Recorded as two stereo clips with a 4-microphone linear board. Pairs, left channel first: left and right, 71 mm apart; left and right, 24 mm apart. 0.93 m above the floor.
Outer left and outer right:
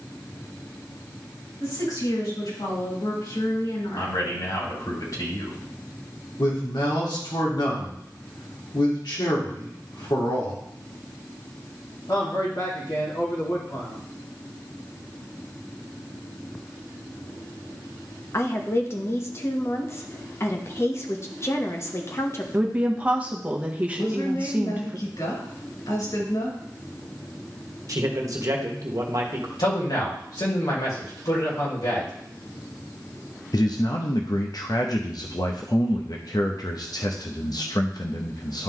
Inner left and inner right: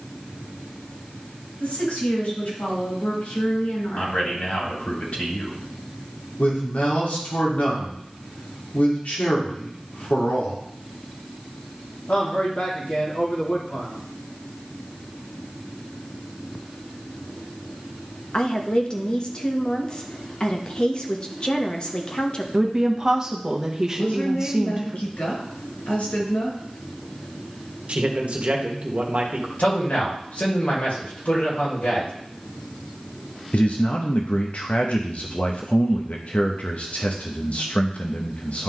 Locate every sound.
1.6 s a woman speaking: 70° left (ahead or behind), 4.5 m
4.0 s a man speaking: 60° left (ahead or behind), 3 m
6.4 s a man speaking: 80° left, 2 m
12.1 s a man speaking: 70° left (ahead or behind), 2 m
18.3 s a woman speaking: 40° left (ahead or behind), 1.0 m
22.5 s a woman speaking: 20° right (ahead or behind), 1.0 m
24.0 s a woman speaking: 65° left (ahead or behind), 4 m
27.9 s a man speaking: 50° right (ahead or behind), 1.3 m
29.6 s a man speaking: 85° left, 3 m
33.5 s a man speaking: 65° left (ahead or behind), 0.7 m